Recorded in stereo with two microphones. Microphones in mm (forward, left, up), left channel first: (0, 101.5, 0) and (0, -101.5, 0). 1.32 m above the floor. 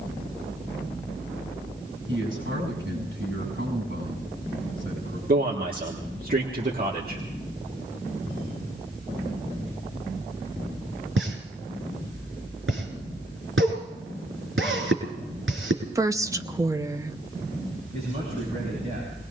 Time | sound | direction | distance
2.1 | a man speaking | 70° right (ahead or behind) | 9 m
5.3 | a man speaking | 45° right (ahead or behind) | 1.6 m
11.2 | a pop | 75° right (ahead or behind) | 5.5 m
15.9 | a woman speaking | 15° right (ahead or behind) | 0.8 m
17.9 | a man speaking | 35° right (ahead or behind) | 8 m